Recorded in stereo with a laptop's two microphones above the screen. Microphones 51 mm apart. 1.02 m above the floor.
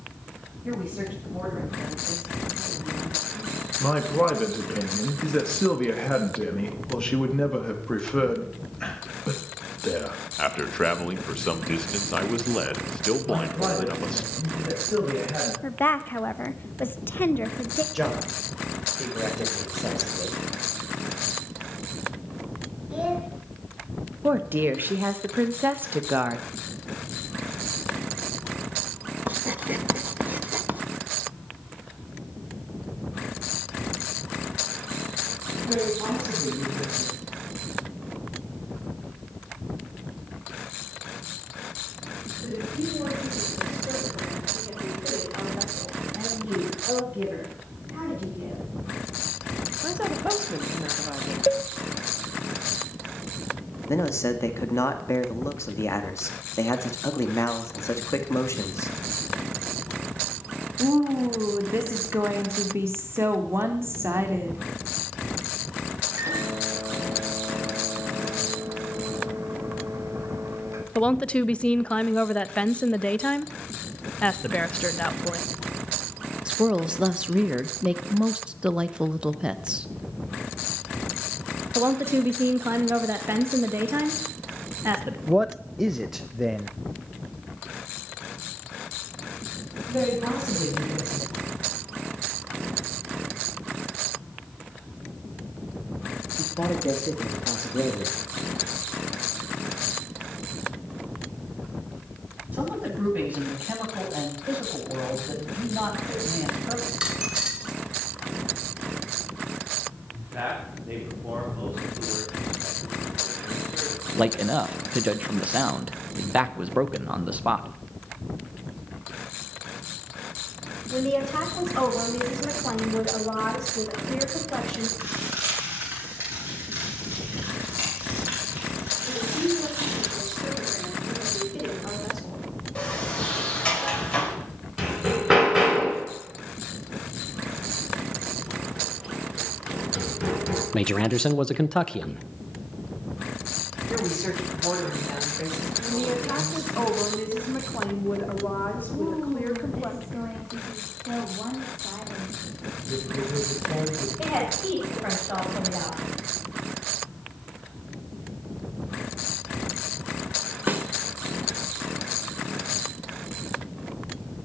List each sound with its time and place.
0.6 s a woman speaking: 30° right (ahead or behind), 7 m
3.8 s a man speaking: 15° left (ahead or behind), 2 m
10.4 s a man speaking: 15° left (ahead or behind), 1.4 m
13.2 s a man speaking: 35° right (ahead or behind), 7 m
15.6 s a woman speaking: 45° left (ahead or behind), 0.6 m
17.9 s a man speaking: centre (ahead or behind), 3.5 m
22.9 s a child speaking: 25° right (ahead or behind), 2.5 m
24.2 s a woman speaking: 45° right (ahead or behind), 1.2 m
29.3 s writing: 40° right (ahead or behind), 0.7 m
35.6 s a woman speaking: 45° right (ahead or behind), 8 m
42.4 s a woman speaking: 75° right (ahead or behind), 5 m
46.2 s a woman speaking: 40° right (ahead or behind), 9 m
49.8 s a woman speaking: 25° right (ahead or behind), 1.9 m
51.5 s a cowbell: 15° left (ahead or behind), 0.8 m
53.9 s a man speaking: 75° left (ahead or behind), 1.3 m
60.8 s a woman speaking: 60° right (ahead or behind), 2.5 m
66.1 s a microwave: 75° right (ahead or behind), 1.4 m
71.0 s a woman speaking: 25° left (ahead or behind), 0.7 m
76.5 s a woman speaking: 20° right (ahead or behind), 0.7 m
81.8 s a woman speaking: 55° right (ahead or behind), 1.2 m
85.3 s a man speaking: 10° right (ahead or behind), 0.5 m
89.9 s a woman speaking: 25° right (ahead or behind), 6 m
96.4 s a man speaking: 55° left (ahead or behind), 1.8 m
102.5 s a man speaking: 40° right (ahead or behind), 9.5 m
106.9 s a dropped coin: 15° right (ahead or behind), 1.5 m
110.1 s a man speaking: 45° right (ahead or behind), 3 m
114.2 s a man speaking: 30° right (ahead or behind), 0.6 m
120.9 s a woman speaking: 10° left (ahead or behind), 6 m
125.0 s a crack: 50° right (ahead or behind), 8 m
129.1 s a woman speaking: 5° right (ahead or behind), 3.5 m
132.8 s a sliding door: 20° left (ahead or behind), 5.5 m
134.8 s hammering: 10° right (ahead or behind), 4.5 m
140.7 s a man speaking: 15° left (ahead or behind), 0.7 m
143.9 s a woman speaking: centre (ahead or behind), 4 m
145.8 s a woman speaking: 40° left (ahead or behind), 2 m
148.9 s a woman speaking: 10° right (ahead or behind), 3 m
152.9 s a man speaking: 25° right (ahead or behind), 7.5 m
154.2 s a woman speaking: 20° right (ahead or behind), 7.5 m
160.7 s a snare drum: 40° right (ahead or behind), 1.0 m